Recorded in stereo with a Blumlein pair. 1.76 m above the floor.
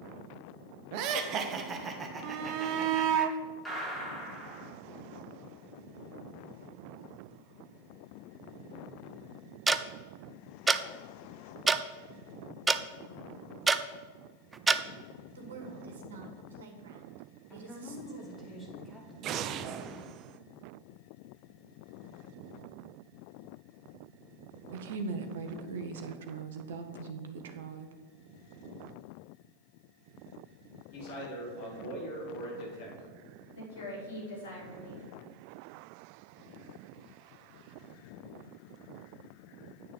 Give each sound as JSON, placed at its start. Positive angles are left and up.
{"t": 0.9, "sound": "laughter", "azimuth_deg": -50, "distance_m": 1.4}
{"t": 2.2, "sound": "a shout", "azimuth_deg": -45, "distance_m": 0.9}
{"t": 3.6, "sound": "a gunshot", "azimuth_deg": 5, "distance_m": 3.5}
{"t": 9.7, "sound": "ticking", "azimuth_deg": -10, "distance_m": 0.5}
{"t": 15.3, "sound": "a woman speaking", "azimuth_deg": -60, "distance_m": 2.0}
{"t": 17.5, "sound": "a woman speaking", "azimuth_deg": 10, "distance_m": 3.0}
{"t": 19.2, "sound": "an explosion", "azimuth_deg": -35, "distance_m": 0.5}
{"t": 24.7, "sound": "a woman speaking", "azimuth_deg": -60, "distance_m": 1.0}
{"t": 30.9, "sound": "a man speaking", "azimuth_deg": 45, "distance_m": 4.5}
{"t": 33.5, "sound": "a woman speaking", "azimuth_deg": 60, "distance_m": 5.0}